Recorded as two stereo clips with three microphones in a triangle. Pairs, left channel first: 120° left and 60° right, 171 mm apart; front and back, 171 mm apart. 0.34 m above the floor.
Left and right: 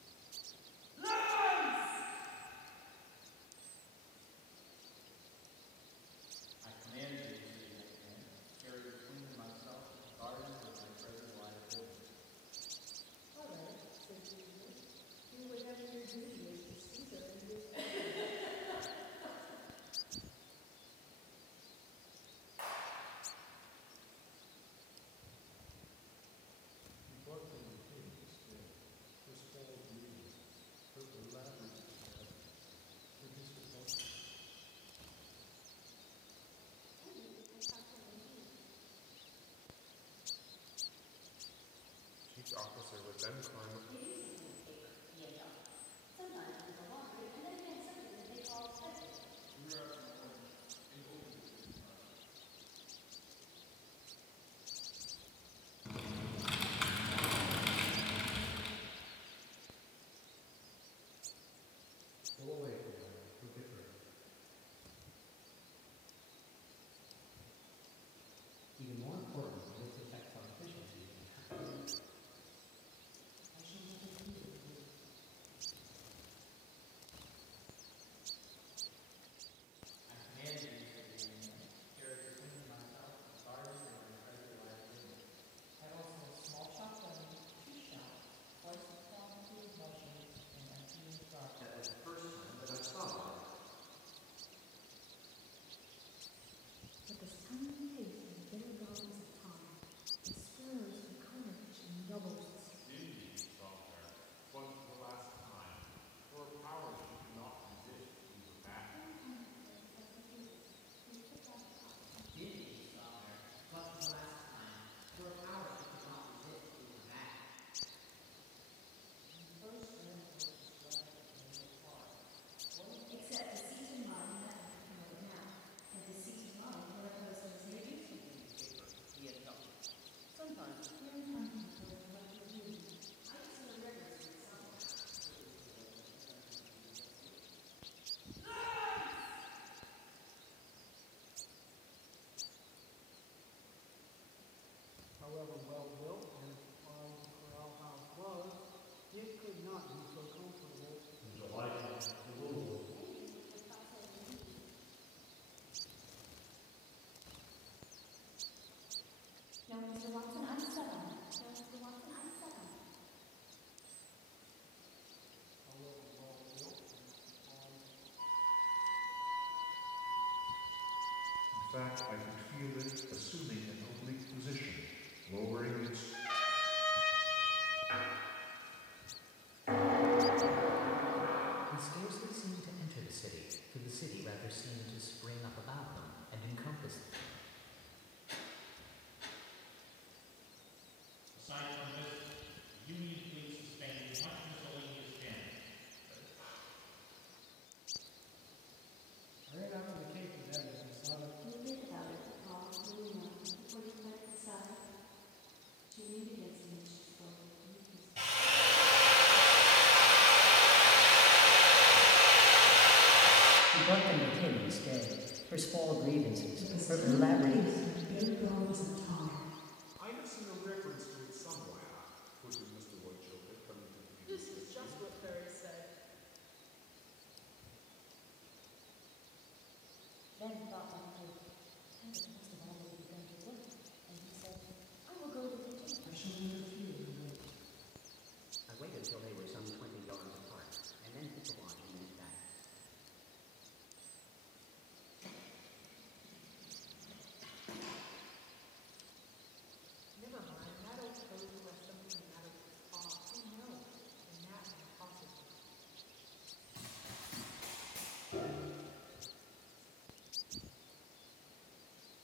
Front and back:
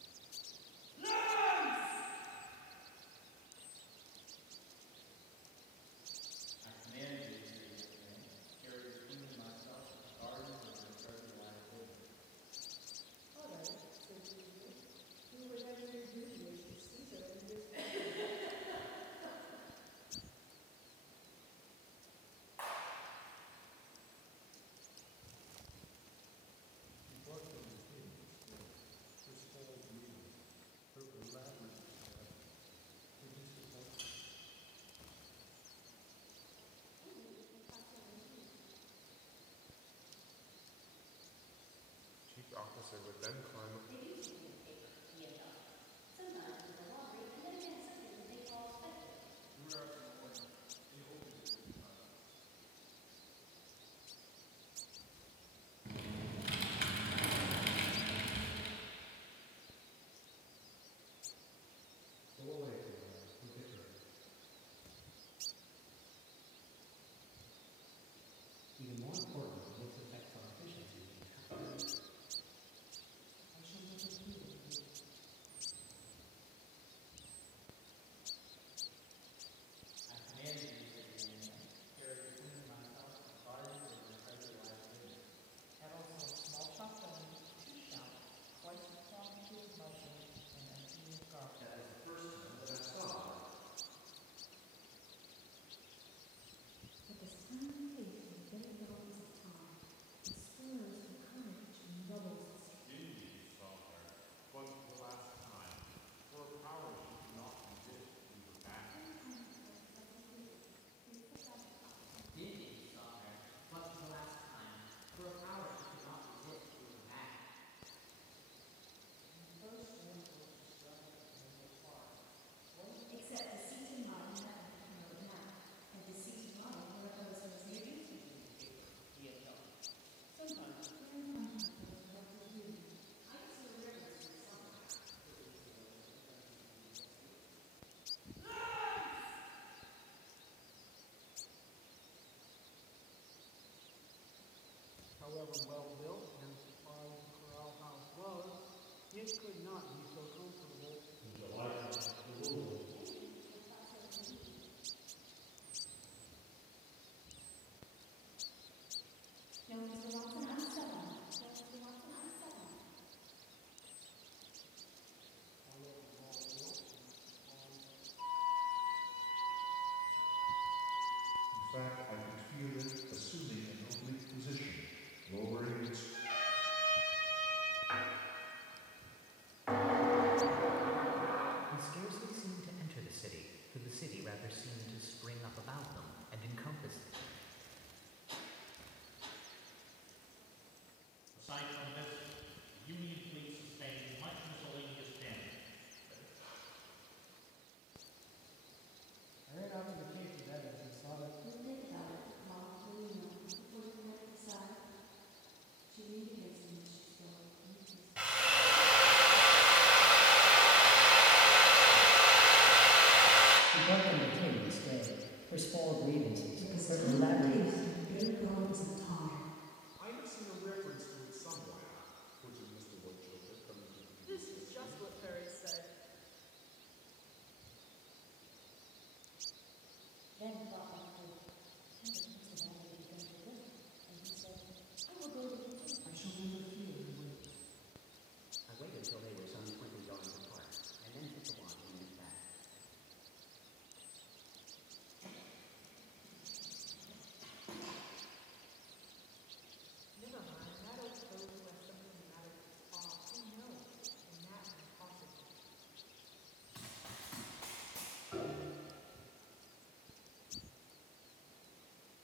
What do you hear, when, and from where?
1.0 s a shout: 5° left, 2 m; by 2.0 s 25° right, 1.6 m
6.6 s a man speaking: 10° right, 1.7 m
13.3 s a woman speaking: 135° left, 1.1 m
17.7 s a giggle: 170° left, 2 m
22.6 s a clap: 75° right, 2.5 m
27.1 s a man speaking: 65° left, 1.2 m
33.9 s a clink: 130° left, 1.3 m
37.0 s a woman speaking: 45° left, 1.5 m
42.3 s a man speaking: 120° right, 0.8 m
43.9 s a woman speaking: 175° left, 2 m
49.5 s a man speaking: 115° left, 2 m
55.9 s typing on a keyboard: 150° right, 0.8 m
62.4 s a man speaking: 125° right, 3.5 m
68.8 s a man speaking: 155° left, 1.8 m
71.5 s a piano: 135° right, 1.3 m
73.5 s a woman speaking: 35° right, 1.9 m
80.1 s a man speaking: 135° left, 2 m
85.8 s a woman speaking: 100° right, 1.3 m
91.6 s a man speaking: 165° right, 2.5 m
97.1 s a woman speaking: 20° left, 1.1 m
102.9 s a man speaking: 65° left, 1.5 m
108.9 s a woman speaking: 90° left, 1.7 m
112.3 s a man speaking: 65° right, 3 m
119.3 s a woman speaking: 125° right, 1.7 m
123.1 s a woman speaking: 25° right, 3 m
127.7 s a woman speaking: 10° left, 1.2 m
131.0 s a woman speaking: 165° right, 2.0 m
133.2 s a man speaking: 145° left, 3 m
138.4 s a shout: 115° right, 2.5 m
145.2 s a man speaking: 75° right, 0.9 m
151.2 s a man speaking: 170° right, 3 m
152.9 s a woman speaking: 175° left, 2 m
159.7 s a woman speaking: 5° right, 1.8 m
161.4 s a woman speaking: 175° left, 1.5 m
165.7 s a man speaking: 65° left, 1.8 m
168.2 s a flute: 145° left, 2.5 m
171.5 s a man speaking: 10° left, 1.2 m
176.1 s a trumpet: 30° left, 1.3 m
177.9 s a squeak: 90° right, 1.9 m
181.7 s a man speaking: 105° left, 0.9 m
187.1 s a whoosh: 125° left, 0.7 m
191.3 s a man speaking: 75° right, 3 m
196.3 s breathing: 165° right, 3 m
199.5 s a man speaking: 65° right, 1.8 m
201.4 s a woman speaking: 155° right, 2 m
208.2 s a drill: 95° right, 0.8 m
213.7 s a man speaking: 30° left, 1.3 m
216.6 s a woman speaking: 30° right, 2.5 m
220.0 s a man speaking: 25° right, 1.3 m
224.3 s a woman speaking: 55° right, 0.9 m
230.4 s a woman speaking: 175° left, 1.3 m
236.1 s a woman speaking: 105° left, 1.9 m
238.7 s a man speaking: 10° right, 0.9 m
245.2 s a thud: 130° left, 2.5 m
250.2 s a woman speaking: 20° right, 1.3 m
256.8 s running footsteps: 90° right, 2.5 m; by 258.2 s 70° right, 2.5 m
258.3 s a piano: 105° left, 3 m